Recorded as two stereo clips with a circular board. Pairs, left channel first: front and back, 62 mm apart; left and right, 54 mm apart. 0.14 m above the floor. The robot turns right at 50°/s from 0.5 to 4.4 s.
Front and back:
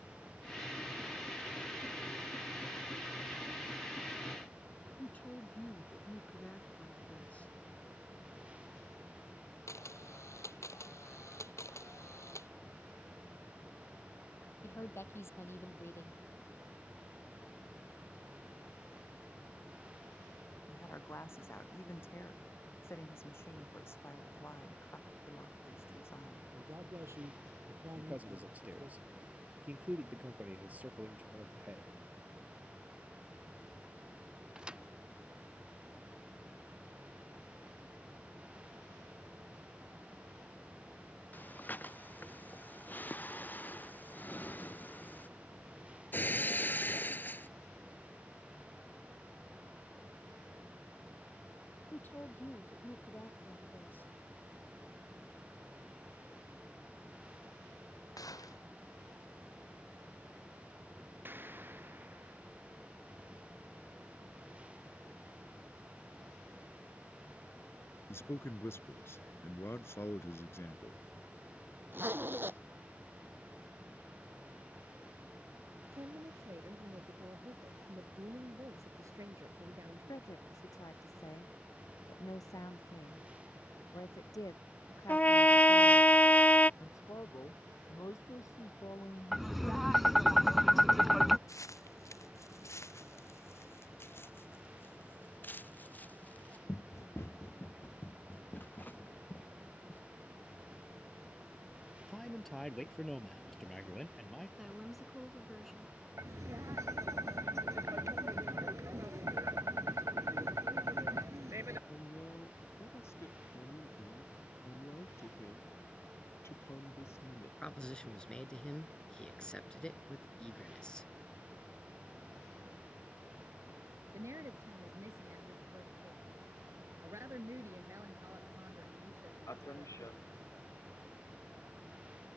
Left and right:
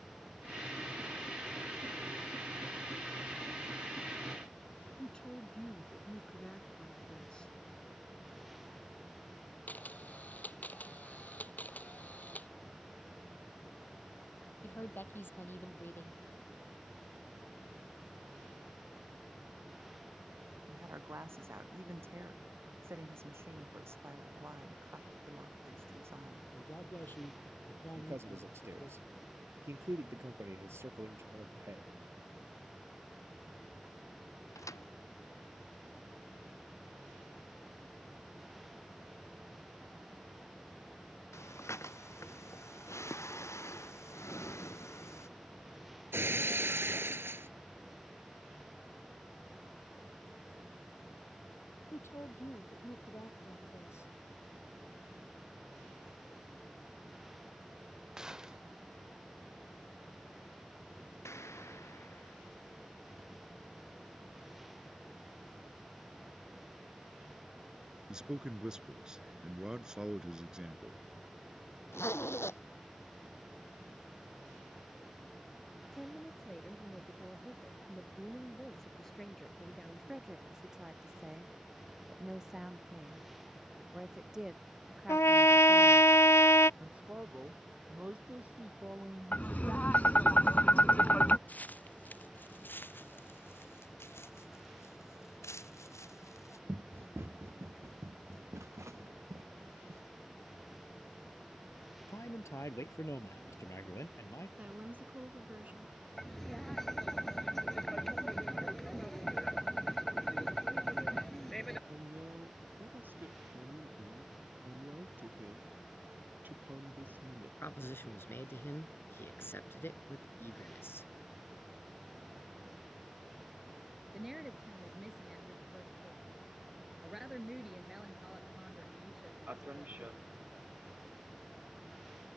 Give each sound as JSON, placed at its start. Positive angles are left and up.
{"t": 5.0, "sound": "a woman speaking", "azimuth_deg": 35}
{"t": 9.7, "sound": "a camera shutter", "azimuth_deg": 35}
{"t": 14.6, "sound": "a woman speaking", "azimuth_deg": 45}
{"t": 20.7, "sound": "a woman speaking", "azimuth_deg": -45}
{"t": 26.5, "sound": "a man speaking", "azimuth_deg": 140}
{"t": 27.9, "sound": "a man speaking", "azimuth_deg": -120}
{"t": 34.5, "sound": "a thud", "azimuth_deg": 105}
{"t": 41.3, "sound": "breathing", "azimuth_deg": 60}
{"t": 46.1, "sound": "breaking glass", "azimuth_deg": -50}
{"t": 51.9, "sound": "a woman speaking", "azimuth_deg": 60}
{"t": 58.2, "sound": "a gunshot", "azimuth_deg": -10}
{"t": 61.2, "sound": "an explosion", "azimuth_deg": 125}
{"t": 68.1, "sound": "a man speaking", "azimuth_deg": -15}
{"t": 71.9, "sound": "a zipper", "azimuth_deg": 130}
{"t": 75.9, "sound": "a woman speaking", "azimuth_deg": 175}
{"t": 80.1, "sound": "a woman speaking", "azimuth_deg": -10}
{"t": 85.1, "sound": "a trumpet", "azimuth_deg": 60}
{"t": 86.8, "sound": "a man speaking", "azimuth_deg": -25}
{"t": 89.3, "sound": "tapping", "azimuth_deg": 90}
{"t": 91.5, "sound": "footsteps", "azimuth_deg": 30}
{"t": 96.7, "sound": "running footsteps", "azimuth_deg": -35}
{"t": 102.1, "sound": "a man speaking", "azimuth_deg": 85}
{"t": 104.6, "sound": "a woman speaking", "azimuth_deg": -90}
{"t": 106.2, "sound": "tapping", "azimuth_deg": 175}
{"t": 111.9, "sound": "a woman speaking", "azimuth_deg": -40}
{"t": 117.6, "sound": "a man speaking", "azimuth_deg": 70}
{"t": 124.1, "sound": "a woman speaking", "azimuth_deg": -170}
{"t": 129.5, "sound": "a man speaking", "azimuth_deg": -30}